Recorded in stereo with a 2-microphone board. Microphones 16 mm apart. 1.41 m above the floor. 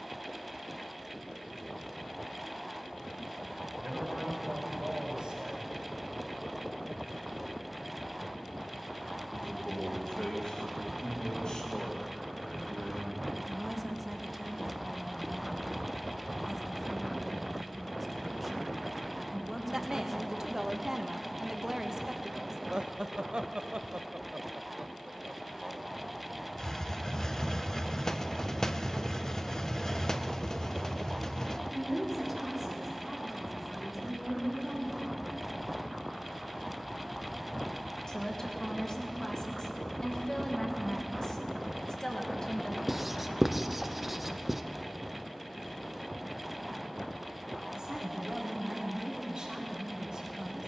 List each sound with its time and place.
3.8 s a man speaking: 75° right (ahead or behind), 4.5 m
9.3 s a man speaking: 60° left (ahead or behind), 3 m
13.5 s a woman speaking: 5° right (ahead or behind), 1.1 m
19.7 s a woman speaking: 35° right (ahead or behind), 1.1 m
22.7 s laughter: 60° right (ahead or behind), 0.7 m
26.6 s a hiss: 40° left (ahead or behind), 0.6 m
31.7 s a woman speaking: centre (ahead or behind), 4 m
38.1 s a woman speaking: 40° left (ahead or behind), 1.8 m
42.9 s writing: 15° right (ahead or behind), 0.6 m
47.7 s a woman speaking: 55° right (ahead or behind), 3 m